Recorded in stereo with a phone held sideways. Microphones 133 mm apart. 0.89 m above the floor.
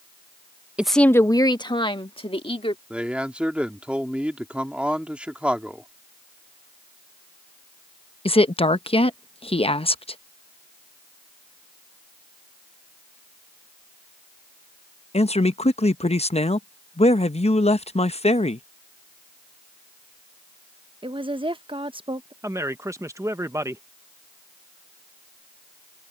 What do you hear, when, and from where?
0.8 s a woman speaking: 10° right (ahead or behind); by 2.8 s 50° left (ahead or behind)
2.9 s a man speaking: 10° right (ahead or behind)
8.2 s a woman speaking: 50° left (ahead or behind)
15.1 s a man speaking: 55° left (ahead or behind)
21.0 s a woman speaking: 45° right (ahead or behind)
22.4 s a man speaking: 25° right (ahead or behind)